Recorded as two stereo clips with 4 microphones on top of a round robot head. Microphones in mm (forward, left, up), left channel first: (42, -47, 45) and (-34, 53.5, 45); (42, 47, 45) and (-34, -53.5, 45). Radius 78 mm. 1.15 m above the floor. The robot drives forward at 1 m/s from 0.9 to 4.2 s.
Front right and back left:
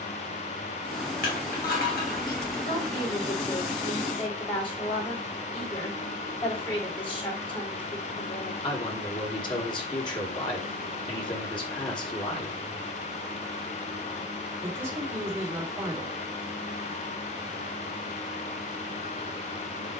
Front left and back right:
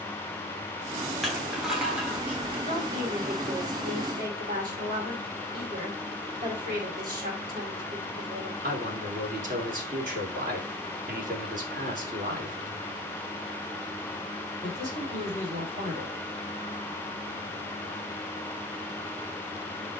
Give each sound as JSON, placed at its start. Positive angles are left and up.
{"t": 1.2, "sound": "crushing", "azimuth_deg": -35, "distance_m": 4.0}
{"t": 2.6, "sound": "a woman speaking", "azimuth_deg": -90, "distance_m": 4.5}
{"t": 8.6, "sound": "a man speaking", "azimuth_deg": -110, "distance_m": 3.0}
{"t": 14.6, "sound": "a man speaking", "azimuth_deg": -160, "distance_m": 3.5}